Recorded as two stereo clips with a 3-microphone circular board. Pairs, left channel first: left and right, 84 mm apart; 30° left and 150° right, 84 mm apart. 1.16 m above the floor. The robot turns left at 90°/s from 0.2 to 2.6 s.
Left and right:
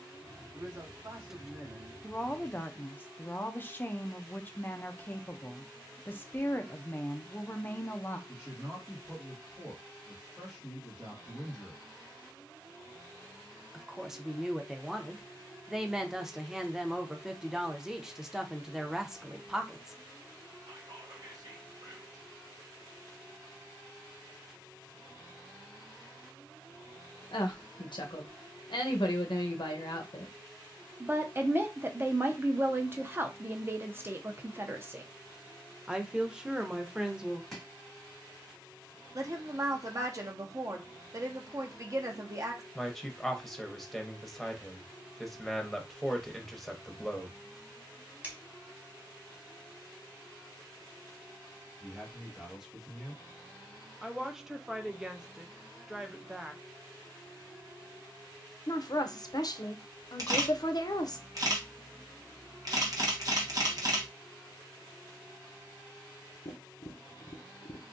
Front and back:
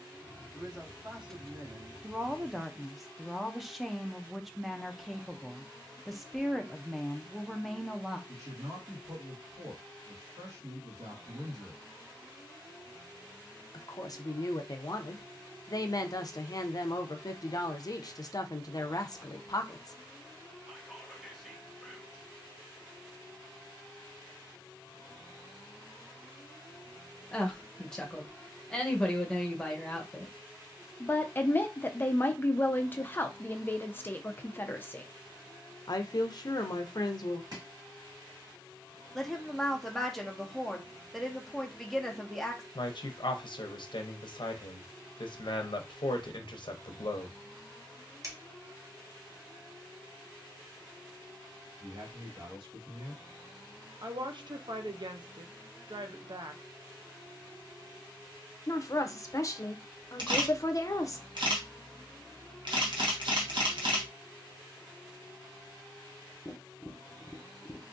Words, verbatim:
There is a facet living. Through all the darkness, through all the shame of which men are capable, the spirit of man will remain alive. It should not be put with pork, especially without the injury. Of course, we knew what they wanted. They meant us to hand them over fifty dollars each to stuff into their rascally pockets. Oh, he chuckled. Anybody would know you by your outfit. But admit that they might be willing to help the invaded state or confederacy. I feel sure my friends will... Let him the mouth imagine of the horn, that in the point beginneth of the axe. My chief officer was standing beside him. This man leapt forward to intercept the blow. Do you have any battles within you? I watched her fight against it, drive it back. Not for us especially, okay, but for the arrows.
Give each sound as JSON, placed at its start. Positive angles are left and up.
{"t": 0.5, "sound": "a man speaking", "azimuth_deg": -5, "distance_m": 2.5}
{"t": 2.0, "sound": "a woman speaking", "azimuth_deg": 175, "distance_m": 0.5}
{"t": 8.3, "sound": "a man speaking", "azimuth_deg": -175, "distance_m": 1.9}
{"t": 13.7, "sound": "a woman speaking", "azimuth_deg": -10, "distance_m": 0.5}
{"t": 20.7, "sound": "whispering", "azimuth_deg": -70, "distance_m": 0.7}
{"t": 27.3, "sound": "a woman speaking", "azimuth_deg": 110, "distance_m": 0.9}
{"t": 31.0, "sound": "a woman speaking", "azimuth_deg": -35, "distance_m": 0.5}
{"t": 35.9, "sound": "a woman speaking", "azimuth_deg": -10, "distance_m": 0.6}
{"t": 37.5, "sound": "chopping", "azimuth_deg": 170, "distance_m": 2.5}
{"t": 39.1, "sound": "a woman speaking", "azimuth_deg": -60, "distance_m": 0.8}
{"t": 42.8, "sound": "a man speaking", "azimuth_deg": 0, "distance_m": 0.7}
{"t": 48.2, "sound": "scissors", "azimuth_deg": -150, "distance_m": 1.3}
{"t": 51.8, "sound": "a man speaking", "azimuth_deg": -175, "distance_m": 1.6}
{"t": 54.0, "sound": "a woman speaking", "azimuth_deg": -175, "distance_m": 0.6}
{"t": 58.7, "sound": "a woman speaking", "azimuth_deg": 65, "distance_m": 0.5}
{"t": 60.2, "sound": "a camera shutter", "azimuth_deg": -130, "distance_m": 1.1}
{"t": 66.5, "sound": "tapping", "azimuth_deg": 100, "distance_m": 0.6}